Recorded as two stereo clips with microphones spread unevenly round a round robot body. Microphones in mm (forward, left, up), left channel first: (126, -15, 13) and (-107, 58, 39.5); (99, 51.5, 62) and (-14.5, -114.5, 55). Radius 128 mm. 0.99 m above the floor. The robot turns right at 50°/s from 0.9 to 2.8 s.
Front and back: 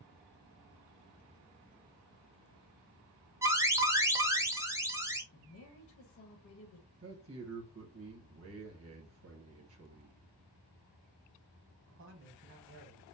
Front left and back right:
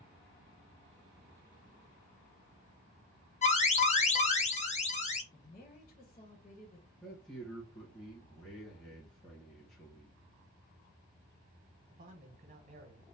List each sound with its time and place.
3.4 s an alarm: 85° left, 0.8 m
5.3 s a woman speaking: straight ahead, 1.0 m
7.0 s a man speaking: 145° left, 1.2 m
11.9 s a man speaking: 165° right, 0.8 m